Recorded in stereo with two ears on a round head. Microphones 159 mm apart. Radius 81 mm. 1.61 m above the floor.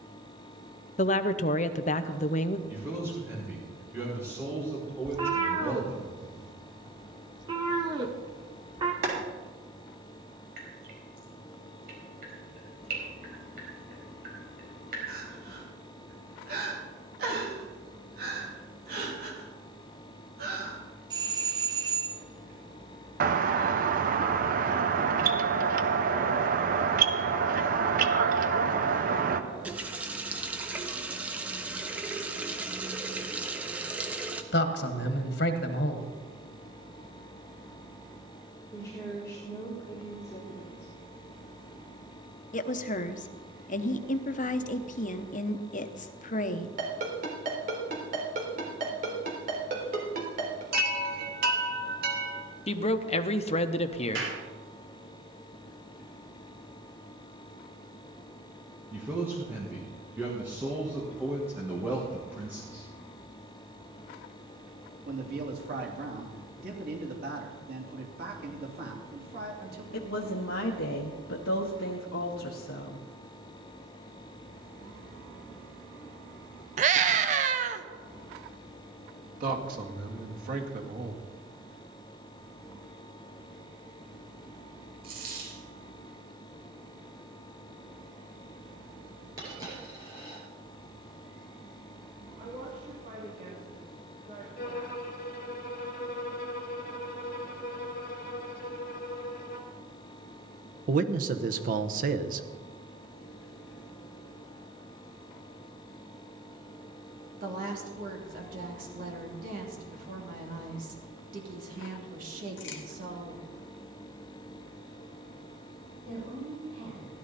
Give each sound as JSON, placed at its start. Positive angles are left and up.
{"t": 1.0, "sound": "a woman speaking", "side_deg": 40, "distance_m": 0.6}
{"t": 2.7, "sound": "a man speaking", "side_deg": -15, "distance_m": 5.5}
{"t": 5.0, "sound": "a cat meowing", "side_deg": -25, "distance_m": 1.3}
{"t": 9.0, "sound": "boiling", "side_deg": -65, "distance_m": 3.5}
{"t": 10.6, "sound": "dripping", "side_deg": -50, "distance_m": 4.5}
{"t": 15.1, "sound": "crying", "side_deg": -50, "distance_m": 3.0}
{"t": 21.1, "sound": "a doorbell", "side_deg": -20, "distance_m": 1.0}
{"t": 23.2, "sound": "a doorbell", "side_deg": -50, "distance_m": 0.8}
{"t": 29.5, "sound": "a running tap", "side_deg": -10, "distance_m": 0.9}
{"t": 34.5, "sound": "a man speaking", "side_deg": 70, "distance_m": 1.5}
{"t": 38.7, "sound": "a woman speaking", "side_deg": 10, "distance_m": 4.0}
{"t": 42.5, "sound": "a woman speaking", "side_deg": 45, "distance_m": 0.8}
{"t": 46.8, "sound": "a ringtone", "side_deg": -45, "distance_m": 3.5}
{"t": 50.7, "sound": "a chime", "side_deg": -55, "distance_m": 1.5}
{"t": 52.7, "sound": "a man speaking", "side_deg": 35, "distance_m": 0.8}
{"t": 54.1, "sound": "a clap", "side_deg": -70, "distance_m": 6.5}
{"t": 58.9, "sound": "a man speaking", "side_deg": -10, "distance_m": 1.7}
{"t": 65.0, "sound": "a man speaking", "side_deg": -65, "distance_m": 3.0}
{"t": 69.9, "sound": "a woman speaking", "side_deg": 80, "distance_m": 1.3}
{"t": 76.8, "sound": "a scream", "side_deg": -40, "distance_m": 0.9}
{"t": 79.4, "sound": "a man speaking", "side_deg": -55, "distance_m": 2.0}
{"t": 85.0, "sound": "a dropped coin", "side_deg": -60, "distance_m": 6.0}
{"t": 89.4, "sound": "a dropped coin", "side_deg": -20, "distance_m": 5.5}
{"t": 92.4, "sound": "a woman speaking", "side_deg": -40, "distance_m": 3.0}
{"t": 94.6, "sound": "a violin", "side_deg": 50, "distance_m": 1.5}
{"t": 100.9, "sound": "a man speaking", "side_deg": -50, "distance_m": 0.9}
{"t": 107.4, "sound": "a woman speaking", "side_deg": -45, "distance_m": 2.5}
{"t": 112.6, "sound": "a crack", "side_deg": 70, "distance_m": 1.5}
{"t": 116.0, "sound": "a woman speaking", "side_deg": -55, "distance_m": 5.5}